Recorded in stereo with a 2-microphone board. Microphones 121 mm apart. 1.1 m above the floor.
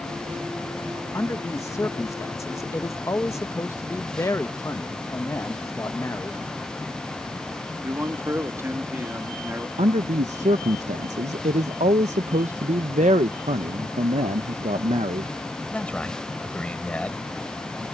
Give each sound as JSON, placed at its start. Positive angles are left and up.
{"t": 1.1, "sound": "a man speaking", "side_deg": 25}
{"t": 7.8, "sound": "a man speaking", "side_deg": -20}
{"t": 9.8, "sound": "a man speaking", "side_deg": -70}
{"t": 15.7, "sound": "a man speaking", "side_deg": 10}